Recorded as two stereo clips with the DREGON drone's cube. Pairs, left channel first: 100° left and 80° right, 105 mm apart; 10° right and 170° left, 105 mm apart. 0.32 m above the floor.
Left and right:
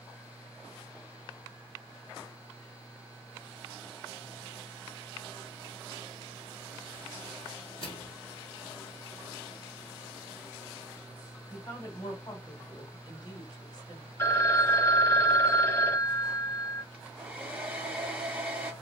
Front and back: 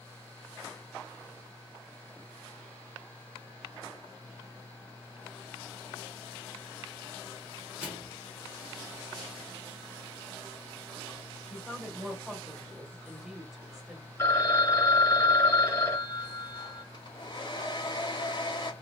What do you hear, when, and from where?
7.8 s a microwave: 90° left, 1.4 m
11.5 s a woman speaking: 80° left, 1.9 m
14.2 s a phone ringing: 40° left, 0.9 m
16.9 s a hair dryer: 5° right, 1.9 m